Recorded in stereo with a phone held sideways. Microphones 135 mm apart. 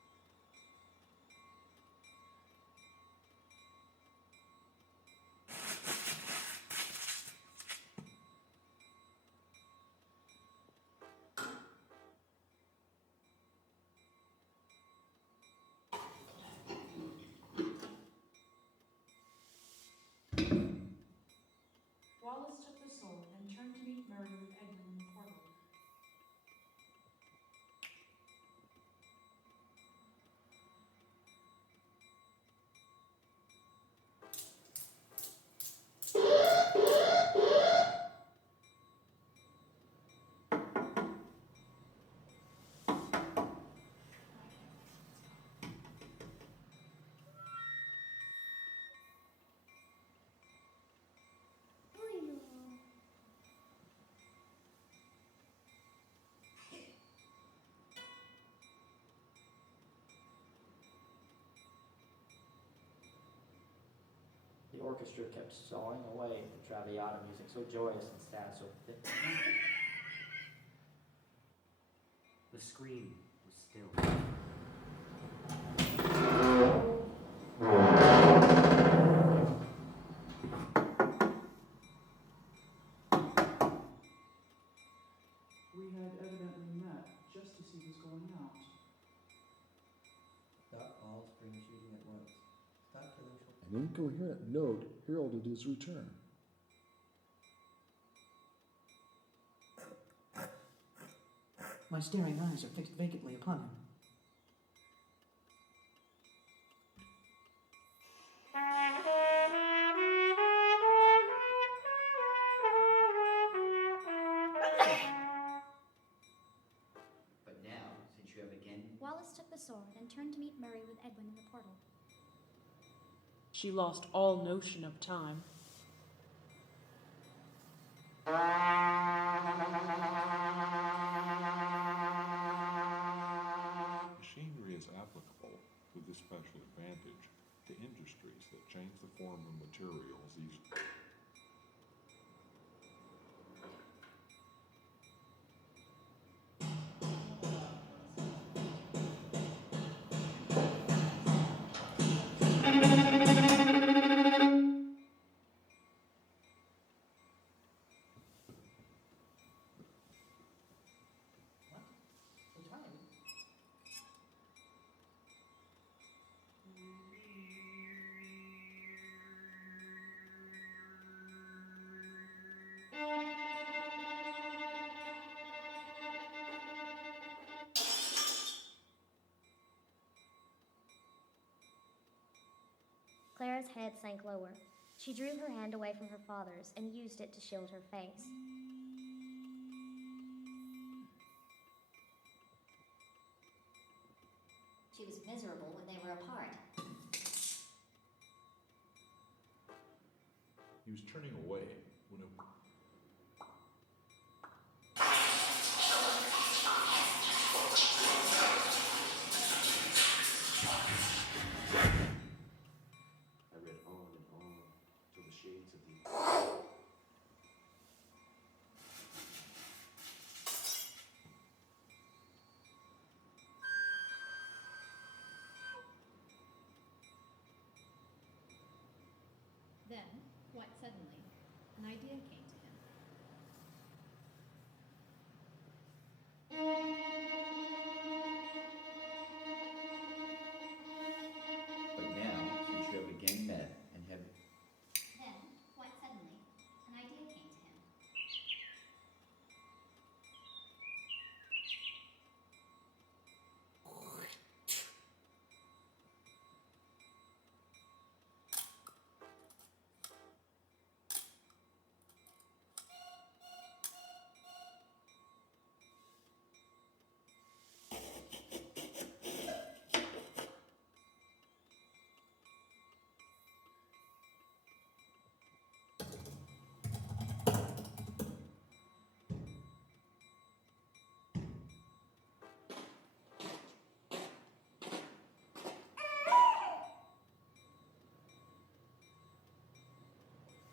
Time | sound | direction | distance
5.5 | crumpling | 15° right (ahead or behind) | 0.7 m
11.4 | tapping | 35° right (ahead or behind) | 6.5 m
15.9 | chewing | 50° right (ahead or behind) | 4.5 m
17.8 | a microwave | 30° right (ahead or behind) | 1.2 m
20.3 | an alarm | 5° right (ahead or behind) | 3.5 m
22.2 | a woman speaking | 15° left (ahead or behind) | 4.5 m
27.8 | a finger snap | 35° left (ahead or behind) | 1.1 m
34.3 | dripping | 10° left (ahead or behind) | 3 m
36.1 | an alarm | 60° right (ahead or behind) | 5.5 m
40.5 | knocking | 65° right (ahead or behind) | 1.0 m
47.3 | a flute | 50° right (ahead or behind) | 2 m
51.9 | a child speaking | 25° left (ahead or behind) | 1.5 m
56.6 | a gasp | 25° right (ahead or behind) | 3.5 m
58.0 | a guitar | 65° right (ahead or behind) | 3.5 m
64.7 | a man speaking | 40° right (ahead or behind) | 2 m
69.0 | laughter | 15° left (ahead or behind) | 1.0 m
72.5 | a man speaking | 15° left (ahead or behind) | 2.5 m
73.9 | a door slam | 30° right (ahead or behind) | 2.5 m
80.8 | knocking | 25° right (ahead or behind) | 0.6 m
85.7 | a woman speaking | 20° right (ahead or behind) | 2.5 m
90.7 | a man speaking | 85° left | 3.5 m
93.6 | a man speaking | 40° right (ahead or behind) | 0.5 m
99.8 | sawing | 20° right (ahead or behind) | 0.8 m
101.9 | a man speaking | 40° right (ahead or behind) | 1.1 m
107.0 | a squeak | 50° left (ahead or behind) | 0.8 m
108.5 | a trumpet | 60° left (ahead or behind) | 0.9 m
114.6 | a sneeze | 10° left (ahead or behind) | 1.0 m
117.5 | a man speaking | 5° right (ahead or behind) | 6.5 m
119.0 | a woman speaking | 5° left (ahead or behind) | 1.1 m
123.5 | a woman speaking | 35° left (ahead or behind) | 0.6 m
128.3 | a trumpet | centre (ahead or behind) | 1.5 m
134.2 | a man speaking | 60° left (ahead or behind) | 0.8 m
140.7 | a clunk | 25° left (ahead or behind) | 3.5 m
146.6 | hammering | 45° right (ahead or behind) | 2 m
152.6 | a violin | 15° left (ahead or behind) | 0.9 m
158.2 | footsteps | 25° right (ahead or behind) | 4.5 m
161.7 | a man speaking | 65° right (ahead or behind) | 3 m
163.2 | a squeak | 15° left (ahead or behind) | 0.6 m
166.6 | singing | 55° right (ahead or behind) | 4.5 m
172.9 | a violin | 10° left (ahead or behind) | 0.6 m
177.8 | breaking glass | 55° right (ahead or behind) | 4 m
183.4 | a woman speaking | 5° left (ahead or behind) | 0.7 m
188.1 | a phone buzzing | 55° right (ahead or behind) | 6 m
194.9 | a woman speaking | 35° left (ahead or behind) | 3 m
196.8 | chewing | 10° left (ahead or behind) | 4 m
200.8 | a man speaking | 50° left (ahead or behind) | 1.8 m
202.4 | a pop | 5° left (ahead or behind) | 2.5 m
205.0 | dripping | 35° right (ahead or behind) | 4 m
210.6 | a crack | 45° right (ahead or behind) | 1.7 m
213.5 | a man speaking | 50° right (ahead or behind) | 2.5 m
216.1 | a whoosh | 20° left (ahead or behind) | 0.9 m
218.8 | crumpling | 30° right (ahead or behind) | 2.5 m
220.5 | breaking glass | centre (ahead or behind) | 6 m
223.6 | a flute | 20° right (ahead or behind) | 0.7 m
229.8 | a woman speaking | 70° right (ahead or behind) | 1.4 m
236.5 | a violin | 35° right (ahead or behind) | 2 m
242.0 | a man speaking | 60° left (ahead or behind) | 1.6 m
243.3 | scissors | 55° left (ahead or behind) | 1.0 m
245.1 | a woman speaking | 80° right | 4.5 m
248.2 | a bird | 50° right (ahead or behind) | 1.4 m
253.8 | throat clearing | 45° right (ahead or behind) | 0.7 m
258.5 | a camera shutter | 35° right (ahead or behind) | 1.0 m
262.9 | an alarm clock | 65° right (ahead or behind) | 6.5 m
267.9 | chopping | 65° left (ahead or behind) | 0.7 m
269.5 | a cowbell | 30° right (ahead or behind) | 5.5 m
276.0 | typing on a keyboard | 45° left (ahead or behind) | 1.9 m
279.3 | a thud | 75° right (ahead or behind) | 5.5 m
282.7 | footsteps | 45° right (ahead or behind) | 2 m
286.0 | a baby crying | 10° left (ahead or behind) | 5 m